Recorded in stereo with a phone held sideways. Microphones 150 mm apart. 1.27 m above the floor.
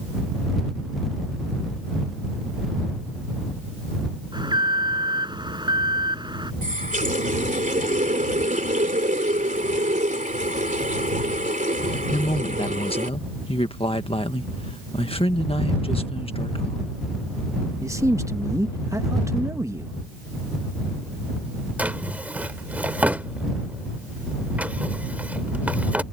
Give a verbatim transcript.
In a moment, mademoiselle, he replied lightly. My friend and I have just finished our call. It seems to me I ought to know you.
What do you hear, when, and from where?
4.3 s an alarm: 30° right (ahead or behind)
6.6 s a running tap: 60° right (ahead or behind)
12.1 s a woman speaking: 40° left (ahead or behind)
17.8 s a man speaking: 20° right (ahead or behind)
21.8 s a drawer: 10° right (ahead or behind)